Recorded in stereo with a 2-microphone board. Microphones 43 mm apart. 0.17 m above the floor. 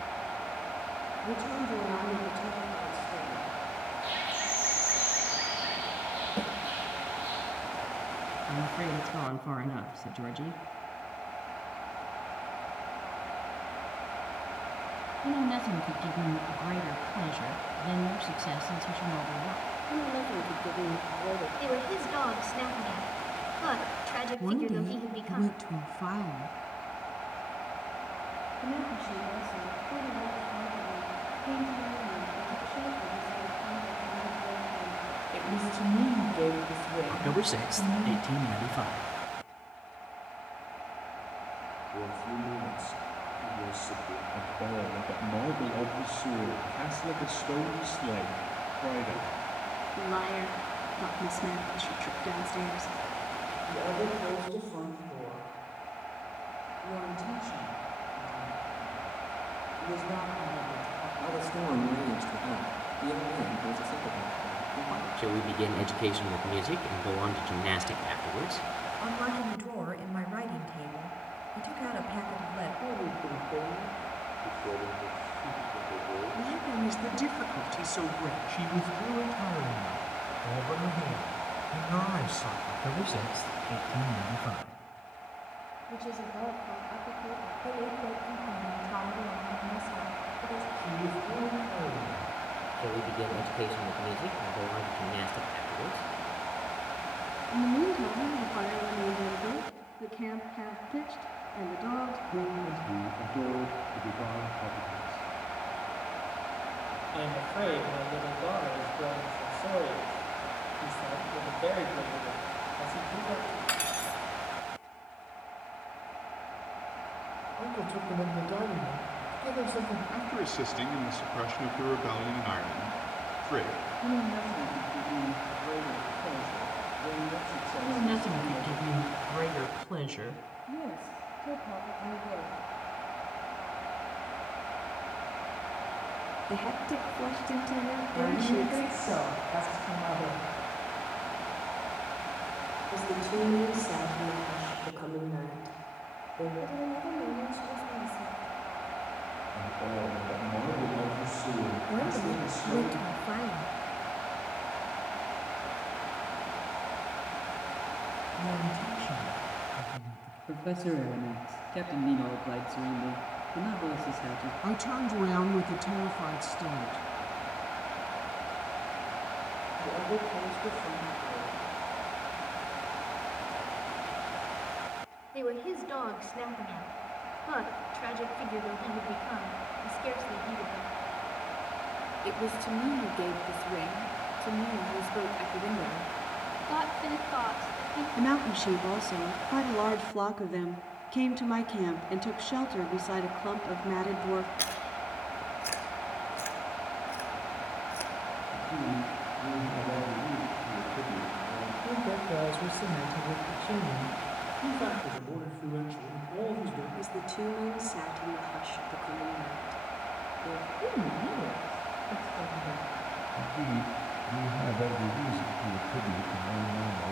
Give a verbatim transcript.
Return to allow me to turn on screen. I'm afraid it's gone far enough, said Georgie. You know, nothing could give me a greater pleasure than your success in such a noble work. You know, nothing could give me a greater... They were his dogs snapping at him. But, tragic One figure though he had become... One day, he went to a fire. The map machine also, pretty well confident, came to the room and took shelter beside a contact on the way. It was to me who gave this way. October sixth, eighteen ninety-five. For a few moments, he was sitting at all of that marble of the sword, cast like a stone sled, cried out. Liar, thought Miss Smith as she tripped downstairs. The other closed the front door. Your intention was not however. While the storm raged without, the young man was a sympathetic. Shall we begin education with music and go on to gymnastic afterwards? Unlocking the drawer in my writing table, I took out a packet of letters. Why is the difficulty so great? She withdrew entirely now, over her hand, and her eyes sought October sixth, eighteen ninety-five. Which is a verb called uppercut, the eight-way component tied along in this one. She withdrew entirely now. Shall we begin education with music and go on to gymnastic afterwards? In the meantime, the fire remained unbuilt, the camp half pitched, and the dogs grew as we adored the divine providence. I am afraid my little daughter is growing censorious, he said with a very grave look as he drew up. Uncle took them into the dining room. After assisting in the suppression of the rebellion in Ireland, Frick. You know, nothing could give me greater pleasure than your success. You know, nothing could give me greater pleasure. Yes, so Papa, I will. The hectic flushed antenna, and she agreed so, asked her mother. As the two sat in the hush the coming night, they were in another moment she was innocent. And all that marble of the sword went to a fire. Your intention. Professor Aronnax, Captain Nemo replied serenely. The novelist is happy. I turned around with a terrified start. The other closed the front door. They were his dogs snapping at him. But, tragic figure though he had become, he scarcely heeded them. It was to me who gave this ring, to me who spoke at the window. Thoughtful thoughts. The mountain sheep also, quite a large flock of them, came to my camp and took shelter beside a clump of matted dwarf. The brick walls were cemented with bitumen. Two factors are more influential in all these work. As the two men sat in the hush of the coming night. Who knows? Indeed, we have every reason to attribute the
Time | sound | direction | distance
1.2 | a woman speaking | 45° left (ahead or behind) | 6 m
4.0 | a bird | 25° right (ahead or behind) | 6 m
6.4 | a snare drum | 50° left (ahead or behind) | 3 m
8.5 | a woman speaking | 15° right (ahead or behind) | 1.5 m
15.2 | a woman speaking | 25° right (ahead or behind) | 1.3 m
19.9 | a woman speaking | 50° left (ahead or behind) | 4 m
21.6 | a woman speaking | 30° left (ahead or behind) | 1.7 m
24.4 | a woman speaking | 15° left (ahead or behind) | 1.4 m
28.6 | a woman speaking | 10° right (ahead or behind) | 4.5 m
35.3 | a woman speaking | 10° left (ahead or behind) | 4.5 m
37.1 | a man speaking | 5° right (ahead or behind) | 1.2 m
41.9 | a man speaking | 70° left (ahead or behind) | 5 m
44.3 | a man speaking | 25° left (ahead or behind) | 2.5 m
50.0 | a woman speaking | 5° left (ahead or behind) | 1.4 m
53.7 | a woman speaking | 35° right (ahead or behind) | 8 m
56.8 | a woman speaking | 15° right (ahead or behind) | 8 m
61.2 | a man speaking | 50° left (ahead or behind) | 5.5 m
65.2 | a man speaking | 10° right (ahead or behind) | 1.2 m
69.0 | a woman speaking | 40° right (ahead or behind) | 2.5 m
72.8 | a man speaking | 30° right (ahead or behind) | 3 m
76.3 | a woman speaking | centre (ahead or behind) | 1.7 m
78.5 | a man speaking | 35° left (ahead or behind) | 1.9 m
82.7 | a man speaking | 35° left (ahead or behind) | 1.7 m
85.9 | a woman speaking | 15° left (ahead or behind) | 7.5 m
87.6 | a woman speaking | 40° left (ahead or behind) | 8.5 m
90.8 | a man speaking | 40° right (ahead or behind) | 6.5 m
92.8 | a man speaking | 45° left (ahead or behind) | 1.8 m
97.5 | a woman speaking | 20° left (ahead or behind) | 1.5 m
102.3 | a man speaking | 20° left (ahead or behind) | 2.5 m
107.1 | a woman speaking | centre (ahead or behind) | 5.5 m
113.7 | cutlery clinking | 50° left (ahead or behind) | 1.3 m
117.6 | a man speaking | 40° right (ahead or behind) | 4.5 m
120.1 | a man speaking | 25° left (ahead or behind) | 1.6 m
124.0 | a woman speaking | 45° left (ahead or behind) | 8.5 m
127.8 | a woman speaking | 15° right (ahead or behind) | 1.3 m
130.7 | a woman speaking | 55° left (ahead or behind) | 3.5 m
136.5 | a woman speaking | 25° left (ahead or behind) | 1.3 m
138.2 | a woman speaking | 65° right (ahead or behind) | 9 m
142.9 | a woman speaking | 35° right (ahead or behind) | 8.5 m
146.6 | a woman speaking | 65° left (ahead or behind) | 3 m
149.5 | a man speaking | 5° right (ahead or behind) | 9.5 m
151.9 | a woman speaking | 55° left (ahead or behind) | 2 m
158.4 | a woman speaking | 60° left (ahead or behind) | 3.5 m
160.5 | a man speaking | 5° left (ahead or behind) | 1.8 m
164.6 | a woman speaking | 10° right (ahead or behind) | 1.2 m
169.8 | a woman speaking | 30° left (ahead or behind) | 5 m
175.3 | a woman speaking | 35° left (ahead or behind) | 1.5 m
182.2 | a woman speaking | 50° left (ahead or behind) | 1.4 m
186.7 | a woman speaking | 20° left (ahead or behind) | 1.6 m
188.2 | a woman speaking | 20° left (ahead or behind) | 1.1 m
194.6 | chewing | 70° left (ahead or behind) | 1.1 m
198.5 | a man speaking | 60° right (ahead or behind) | 8 m
201.8 | a woman speaking | 40° right (ahead or behind) | 3 m
204.6 | a man speaking | 25° right (ahead or behind) | 6.5 m
207.0 | a woman speaking | 15° right (ahead or behind) | 2.0 m
210.8 | a woman speaking | 20° left (ahead or behind) | 3 m
213.4 | a man speaking | 55° left (ahead or behind) | 3 m